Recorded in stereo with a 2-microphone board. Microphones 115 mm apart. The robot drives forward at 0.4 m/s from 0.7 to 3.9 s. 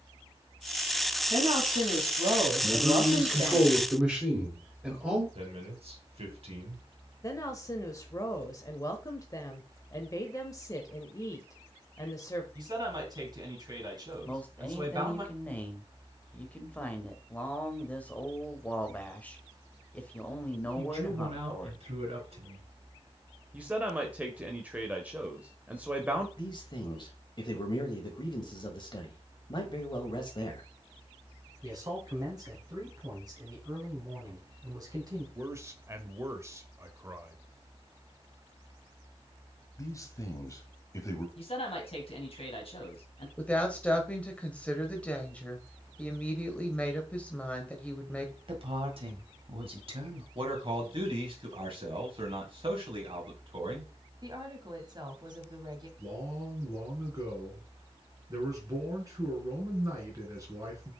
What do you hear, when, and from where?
1.3 s a woman speaking: 40° right (ahead or behind), 3 m; by 3.6 s 50° right (ahead or behind), 2.5 m
2.6 s a man speaking: 10° right (ahead or behind), 4 m
5.3 s a man speaking: 60° right (ahead or behind), 3 m
7.2 s a woman speaking: 30° left (ahead or behind), 1.0 m
12.6 s a man speaking: 35° right (ahead or behind), 3 m
14.2 s a man speaking: 15° left (ahead or behind), 1.4 m
20.8 s a man speaking: 60° right (ahead or behind), 4 m
23.5 s a man speaking: 15° right (ahead or behind), 0.9 m
26.4 s a man speaking: 40° left (ahead or behind), 2 m
31.6 s a man speaking: 35° right (ahead or behind), 3 m
35.4 s a man speaking: 25° right (ahead or behind), 1.0 m
39.8 s a man speaking: 30° left (ahead or behind), 1.4 m
41.4 s a man speaking: 55° left (ahead or behind), 2.5 m
43.4 s a woman speaking: 10° left (ahead or behind), 1.5 m
48.5 s a woman speaking: 50° right (ahead or behind), 1.5 m
50.4 s a man speaking: 50° right (ahead or behind), 3 m
54.2 s a woman speaking: 40° right (ahead or behind), 2 m
56.0 s a man speaking: 30° right (ahead or behind), 3.5 m